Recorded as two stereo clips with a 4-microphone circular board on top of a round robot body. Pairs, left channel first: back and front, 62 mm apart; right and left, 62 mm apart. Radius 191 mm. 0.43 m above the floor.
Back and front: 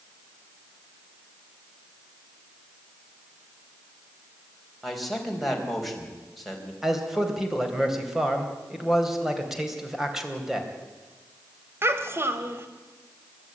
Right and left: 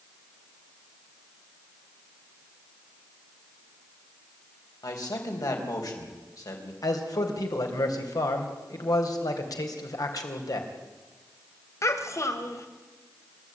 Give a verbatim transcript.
As for the people at Mercy Farm, it was like a taste of actual death. Upsell.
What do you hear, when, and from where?
4.8 s a man speaking: 90° right, 4.5 m
6.8 s a man speaking: 85° right, 3.5 m
11.8 s a child speaking: 50° right, 2.5 m